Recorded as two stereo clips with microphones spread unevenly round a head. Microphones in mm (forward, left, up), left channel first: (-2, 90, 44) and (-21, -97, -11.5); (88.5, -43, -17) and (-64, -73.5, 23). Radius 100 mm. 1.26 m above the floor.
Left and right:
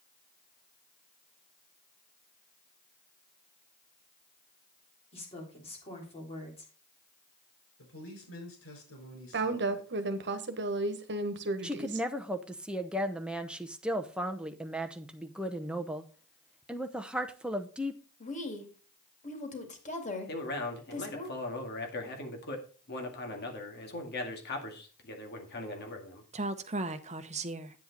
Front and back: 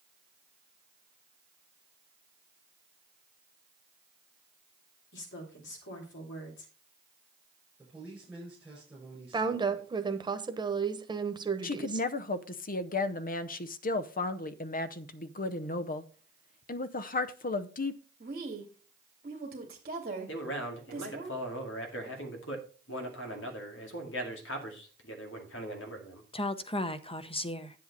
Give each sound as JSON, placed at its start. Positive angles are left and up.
{"t": 5.1, "sound": "a woman speaking", "azimuth_deg": 20, "distance_m": 3.5}
{"t": 7.8, "sound": "a man speaking", "azimuth_deg": 105, "distance_m": 6.0}
{"t": 9.3, "sound": "a woman speaking", "azimuth_deg": -100, "distance_m": 1.3}
{"t": 11.6, "sound": "a woman speaking", "azimuth_deg": -15, "distance_m": 0.7}
{"t": 18.2, "sound": "a woman speaking", "azimuth_deg": 140, "distance_m": 2.5}
{"t": 20.3, "sound": "a man speaking", "azimuth_deg": 40, "distance_m": 2.0}
{"t": 26.3, "sound": "a woman speaking", "azimuth_deg": -40, "distance_m": 0.9}